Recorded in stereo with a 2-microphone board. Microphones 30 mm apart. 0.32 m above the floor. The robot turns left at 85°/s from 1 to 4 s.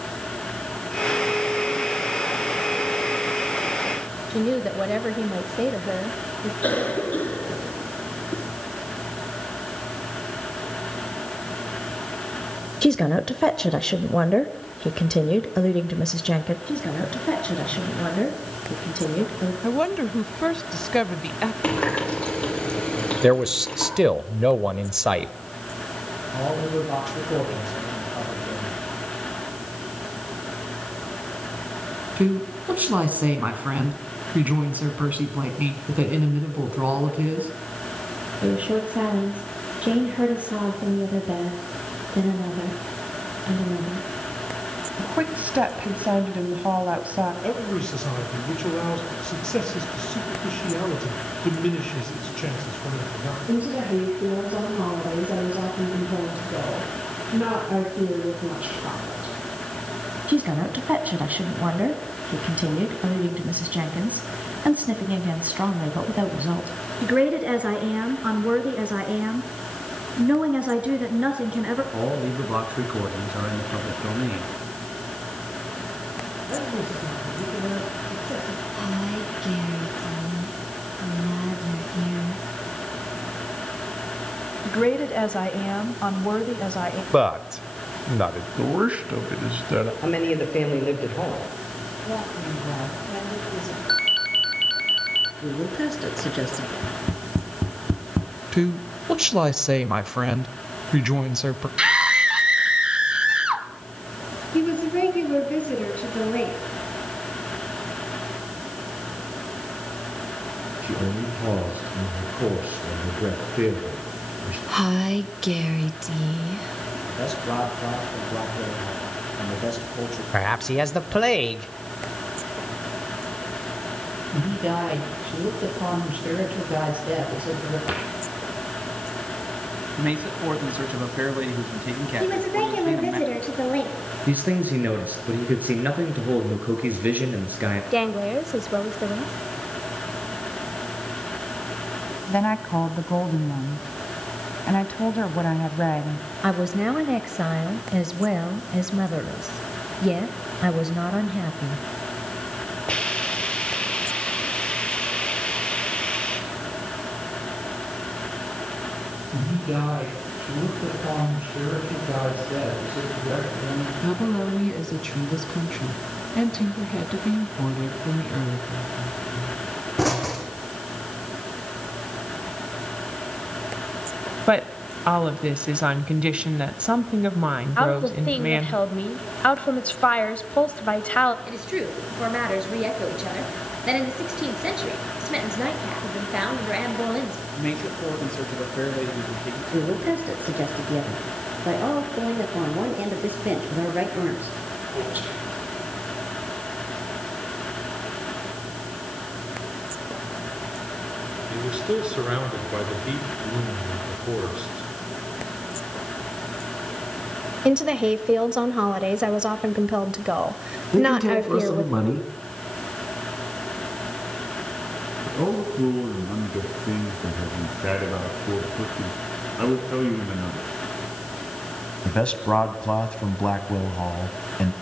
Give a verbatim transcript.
She knew that whatever he might say to her, "She's gone out to fetch it, I shouldn't wonder," he continued, alluding to Missus Jenkins. "She's gone out to fetch it, I shouldn't wonder," he continued. "I wonder who first discovered the apple." There was still no one in sight. All over box recordings are in public domain. "To what shall I say, my friend?" rejoined Sir Percy Blakeney with that inimitable drawl of his. There was short silence. Jane heard a sob from the other bed, then another, and another. A quick step had sounded in the hall outside. Every society which allows successes to superficiality diminishes its chances for making up. Into the hayfields on holidays I was often compelled to go. Not, I fear, with much profit. "She's gone out to fetch it, I shouldn't wonder," he continued, alluding to Missus Jenkins, and sniffing again strongly, but without result. "Degraded as I am, unworthy as I am, knowing as I do that nothing can ever..." All LibriVox recordings are in the public domain. Hi, Garrity. Glad you're here. Degraded as I am, unworthy as I am. But not at the worst of it is that... How many of the family lived at home? Well, we will test it, suggested John. "To what shall I say, my friend?" rejoined Sir Per... He was a regular visitor to the lake. She only paused in her course when her breath failed her. Hi, Garrity. The best broadcloth from Blackberry Hall, and the best poultry... Perhaps he has the plague. When he died, she looked upon her spiritual guide's death as a horrific. He may set forth in search of a fair lady who's been taken captive. He was a regular visitor to the lake. These things he noticed, but he could see nothing to hold Mukoki's vision in the sky. Danglers, as well as the rest. Then I called the Golden One, and I told her what I had read. I was now in exile, as well as motherless. Yet, I was not unhappy. When he died, she looked upon her spiritual guide's death as a direct one. Babylonia is a treeless country, and timber had to be imported from the earth. But all of this is on condition that something of mine grows into man. Out of the thing that held me, out from its fires, pulsed vitality. It is true, for matters re-echo each other, that in the sixteenth century, Smeton's nightcap had been found under Anne Boleyn's. May set forth in search of a fair lady who can take it. We will test it, suggested the other, by all pulling upon one end of this bench with our right arms. They were still surrounded by the deep gloom of the forest. Into the hayfields on holidays I was often compelled to go. Not out of fear with money. All the cruel and unjust things that have been said about poor pussies, I will tell you in another. The best broadcloth from Blackwell Hall, and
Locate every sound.
4.3 s a woman speaking: 5° right (ahead or behind), 1.6 m
6.6 s a cough: 65° left (ahead or behind), 4 m
12.8 s a woman speaking: 15° left (ahead or behind), 1.1 m
16.7 s a woman speaking: 35° left (ahead or behind), 4.5 m
19.6 s a woman speaking: 20° left (ahead or behind), 0.9 m
21.6 s a running tap: 35° left (ahead or behind), 5.5 m
23.2 s a man speaking: 20° right (ahead or behind), 0.9 m
26.3 s a man speaking: 10° right (ahead or behind), 9 m
32.2 s a woman speaking: 65° right (ahead or behind), 3.5 m
38.4 s a woman speaking: 50° right (ahead or behind), 7 m
45.0 s a woman speaking: 55° right (ahead or behind), 2.5 m
47.4 s a man speaking: 20° left (ahead or behind), 7.5 m
53.5 s a woman speaking: 60° right (ahead or behind), 8.5 m
60.3 s a woman speaking: 65° right (ahead or behind), 3 m
67.0 s a woman speaking: 45° right (ahead or behind), 3.5 m
71.9 s a man speaking: 50° right (ahead or behind), 3 m
76.5 s a man speaking: 50° right (ahead or behind), 6.5 m
78.7 s a woman speaking: 5° right (ahead or behind), 3.5 m
84.7 s a woman speaking: 40° left (ahead or behind), 1.9 m
87.1 s a man speaking: 25° right (ahead or behind), 1.1 m
88.6 s a man speaking: 50° right (ahead or behind), 1.7 m
90.0 s a man speaking: 50° left (ahead or behind), 5.5 m
92.0 s a woman speaking: 20° left (ahead or behind), 9 m
93.9 s a ringtone: 10° left (ahead or behind), 0.7 m
95.4 s a woman speaking: centre (ahead or behind), 4 m
96.8 s tapping: 80° right, 1.2 m
98.5 s a woman speaking: 20° right (ahead or behind), 0.9 m
101.8 s a scream: 35° right (ahead or behind), 2.0 m
104.5 s a woman speaking: 55° left (ahead or behind), 6.5 m
110.8 s a man speaking: 65° right (ahead or behind), 6.5 m
114.7 s a woman speaking: 15° right (ahead or behind), 1.1 m
117.1 s a man speaking: 10° left (ahead or behind), 6.5 m
120.3 s a man speaking: 15° left (ahead or behind), 0.9 m
124.3 s a woman speaking: 55° right (ahead or behind), 9 m
127.9 s a cupboard door: 65° right (ahead or behind), 6 m
130.0 s a man speaking: 55° right (ahead or behind), 2 m
132.2 s a woman speaking: 45° left (ahead or behind), 6 m
134.3 s a man speaking: 75° right (ahead or behind), 4.5 m
137.9 s a woman speaking: 10° right (ahead or behind), 1.2 m
142.3 s a woman speaking: 55° left (ahead or behind), 1.7 m
146.4 s a woman speaking: 20° right (ahead or behind), 1.4 m
152.9 s a hiss: 35° left (ahead or behind), 4 m
159.3 s a woman speaking: 65° right (ahead or behind), 9 m
164.0 s a woman speaking: 15° left (ahead or behind), 3 m
168.7 s a pop: 5° right (ahead or behind), 4.5 m
174.5 s a woman speaking: 40° right (ahead or behind), 1.3 m
177.8 s a woman speaking: 50° left (ahead or behind), 1.4 m
181.4 s a woman speaking: 25° right (ahead or behind), 5 m
187.6 s a man speaking: 30° left (ahead or behind), 5.5 m
189.7 s a woman speaking: 80° right, 5 m
194.9 s a man speaking: 80° right, 9 m
201.5 s a man speaking: 35° right (ahead or behind), 6 m
207.7 s a woman speaking: 30° right (ahead or behind), 1.3 m
210.9 s a man speaking: 10° right (ahead or behind), 3.5 m
215.3 s a man speaking: 20° right (ahead or behind), 4 m
222.1 s a man speaking: 40° left (ahead or behind), 2.5 m